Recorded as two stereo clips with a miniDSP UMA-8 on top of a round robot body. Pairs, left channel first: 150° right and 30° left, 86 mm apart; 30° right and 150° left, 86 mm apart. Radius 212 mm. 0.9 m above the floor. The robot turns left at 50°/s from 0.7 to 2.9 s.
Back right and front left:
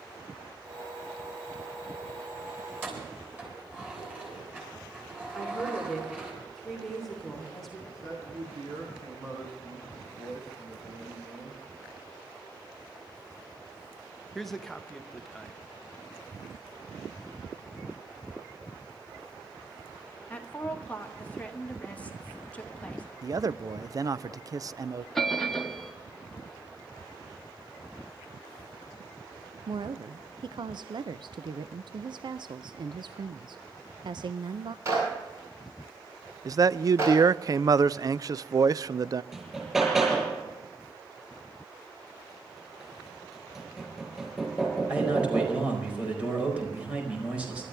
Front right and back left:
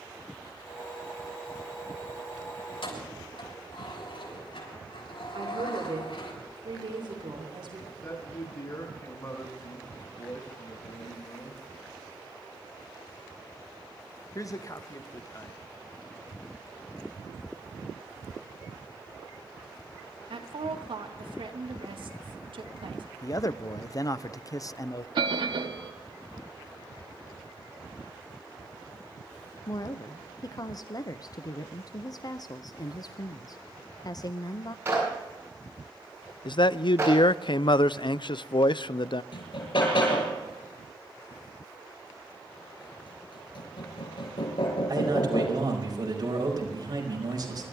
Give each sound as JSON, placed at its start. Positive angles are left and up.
{"t": 2.7, "sound": "keys jangling", "azimuth_deg": -30, "distance_m": 6.5}
{"t": 5.3, "sound": "a woman speaking", "azimuth_deg": 120, "distance_m": 3.0}
{"t": 7.9, "sound": "a man speaking", "azimuth_deg": 10, "distance_m": 8.0}
{"t": 14.3, "sound": "a man speaking", "azimuth_deg": -65, "distance_m": 1.1}
{"t": 20.3, "sound": "a woman speaking", "azimuth_deg": 135, "distance_m": 1.7}
{"t": 23.2, "sound": "a man speaking", "azimuth_deg": 0, "distance_m": 0.7}
{"t": 25.1, "sound": "a bell", "azimuth_deg": 125, "distance_m": 0.7}
{"t": 29.7, "sound": "a woman speaking", "azimuth_deg": 10, "distance_m": 0.6}
{"t": 34.9, "sound": "a clap", "azimuth_deg": 85, "distance_m": 9.5}
{"t": 36.5, "sound": "a man speaking", "azimuth_deg": -10, "distance_m": 0.5}
{"t": 39.3, "sound": "hammering", "azimuth_deg": -55, "distance_m": 6.0}
{"t": 44.9, "sound": "a man speaking", "azimuth_deg": 105, "distance_m": 5.0}